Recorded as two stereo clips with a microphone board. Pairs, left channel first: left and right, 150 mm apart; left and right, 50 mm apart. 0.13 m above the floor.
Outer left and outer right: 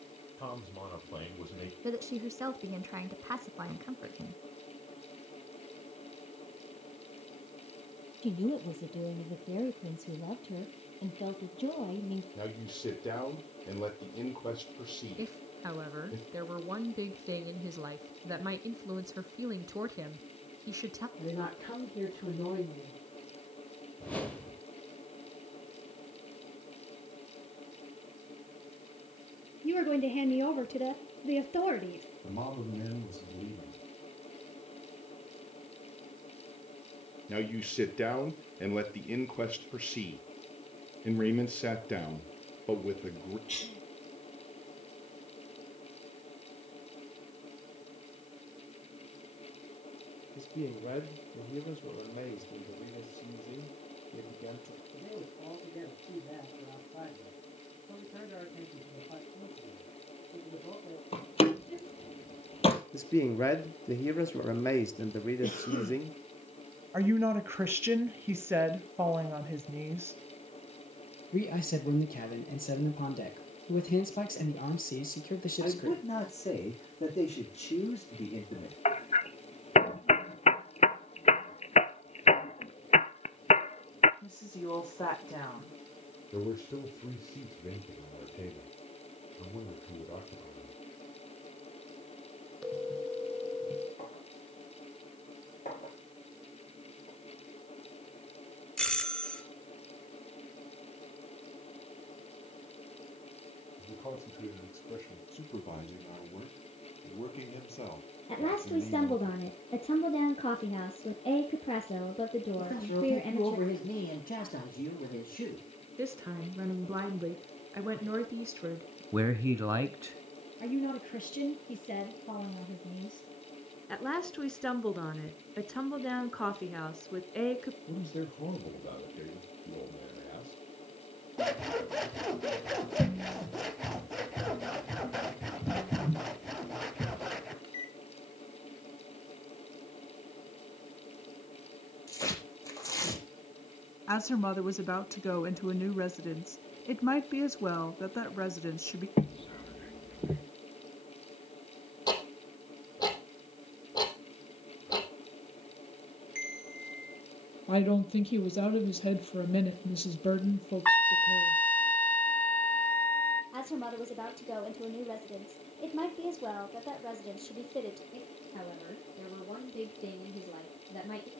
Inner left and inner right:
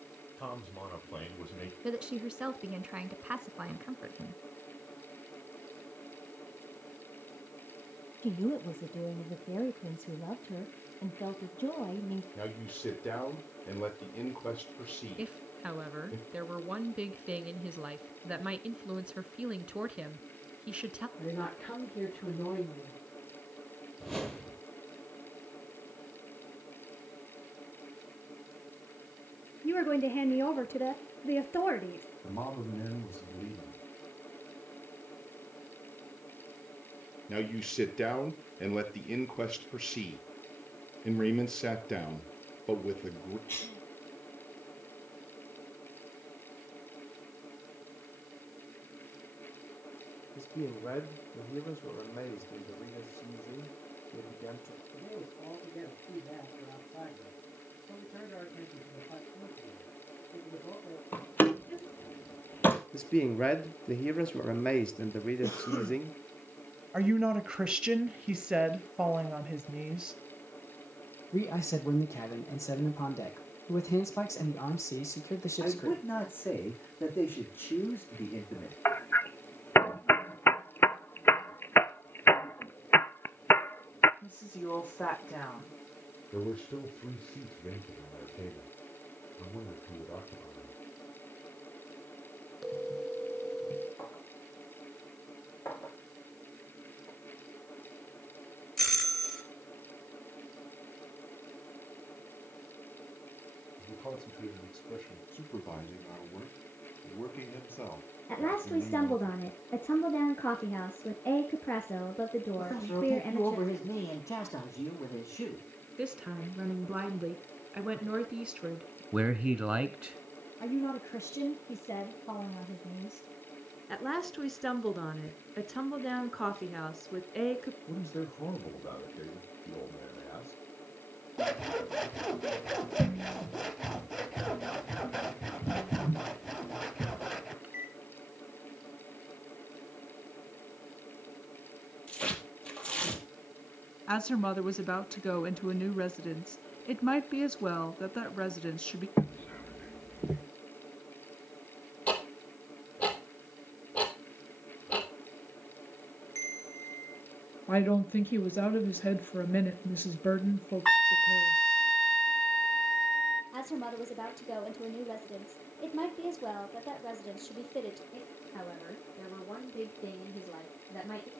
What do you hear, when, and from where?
0.4 s a man speaking: 25° left (ahead or behind), 8.5 m
1.8 s a woman speaking: 20° right (ahead or behind), 1.1 m
8.2 s a woman speaking: 40° left (ahead or behind), 4 m
12.3 s a man speaking: 30° left (ahead or behind), 5.5 m
15.2 s a woman speaking: 20° right (ahead or behind), 1.1 m
21.2 s a woman speaking: 30° left (ahead or behind), 8 m
24.0 s a whoosh: 10° left (ahead or behind), 1.8 m
29.6 s a woman speaking: 50° left (ahead or behind), 2 m
32.2 s a man speaking: 50° left (ahead or behind), 7.5 m
37.3 s a man speaking: 10° left (ahead or behind), 3 m
43.5 s a cough: 50° left (ahead or behind), 4.5 m
50.4 s a man speaking: 55° left (ahead or behind), 4 m
54.9 s a man speaking: 20° left (ahead or behind), 8 m
61.1 s a door slam: 40° left (ahead or behind), 2.5 m
62.9 s a man speaking: 20° left (ahead or behind), 2.5 m
65.4 s a cough: 65° left (ahead or behind), 4 m
66.9 s a woman speaking: 15° right (ahead or behind), 1.9 m
71.3 s a man speaking: 70° left (ahead or behind), 4 m
75.6 s a man speaking: 45° left (ahead or behind), 7 m
78.8 s hammering: 50° left (ahead or behind), 0.6 m
84.2 s a woman speaking: 30° left (ahead or behind), 10 m
86.3 s a man speaking: 25° left (ahead or behind), 3.5 m
92.6 s a phone ringing: centre (ahead or behind), 3 m
94.0 s a clink: 55° left (ahead or behind), 5 m
98.8 s a doorbell: 5° left (ahead or behind), 4 m
103.8 s a man speaking: 20° left (ahead or behind), 6.5 m
105.3 s a man speaking: 40° left (ahead or behind), 3.5 m
108.3 s a woman speaking: 40° left (ahead or behind), 1.9 m
112.6 s a man speaking: 70° left (ahead or behind), 5 m
116.0 s a woman speaking: 15° right (ahead or behind), 3 m
119.1 s a man speaking: 20° right (ahead or behind), 1.3 m
120.6 s a woman speaking: 65° left (ahead or behind), 3.5 m
123.9 s a woman speaking: 5° left (ahead or behind), 1.3 m
127.9 s a man speaking: 60° left (ahead or behind), 3.5 m
131.4 s scissors: centre (ahead or behind), 1.9 m
137.6 s a microwave: 30° right (ahead or behind), 1.0 m
142.1 s tearing paper: 20° left (ahead or behind), 2 m
144.1 s a woman speaking: 20° left (ahead or behind), 1.2 m
149.2 s footsteps: 55° left (ahead or behind), 0.7 m; by 150.4 s 15° right (ahead or behind), 1.0 m
152.1 s ticking: 25° left (ahead or behind), 3 m
156.3 s a bell: 90° left, 3.5 m
157.7 s a woman speaking: 40° left (ahead or behind), 2 m
160.8 s a trumpet: 10° left (ahead or behind), 0.8 m
163.5 s a woman speaking: 5° left (ahead or behind), 5 m
168.1 s a woman speaking: 35° left (ahead or behind), 5.5 m